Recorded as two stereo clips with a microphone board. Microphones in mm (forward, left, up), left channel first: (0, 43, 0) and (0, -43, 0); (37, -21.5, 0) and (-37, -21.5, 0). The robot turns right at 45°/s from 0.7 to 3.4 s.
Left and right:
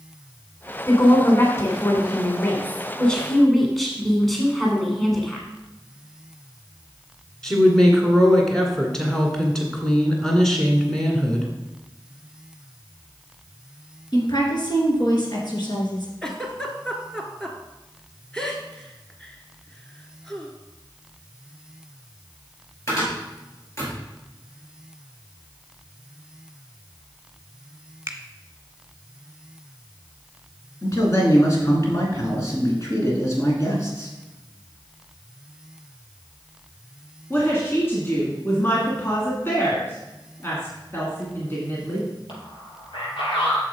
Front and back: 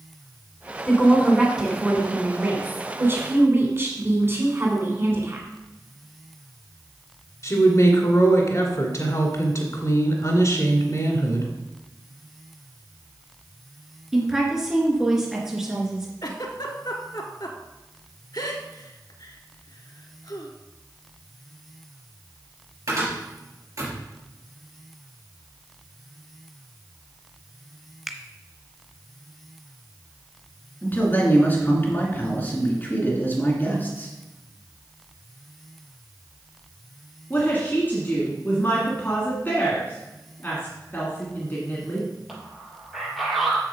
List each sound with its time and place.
0.9 s a woman speaking: 60° left, 1.8 m; by 5.5 s 175° left, 1.8 m
7.4 s a woman speaking: 10° left, 1.8 m
14.1 s a woman speaking: 100° left, 2.5 m
16.2 s a giggle: 10° left, 1.2 m
22.9 s a cupboard door: 140° left, 3.5 m
28.1 s a finger snap: 95° right, 0.9 m
30.8 s a man speaking: 50° left, 2.5 m
37.3 s a woman speaking: 45° left, 1.9 m
42.3 s a man speaking: 95° left, 4 m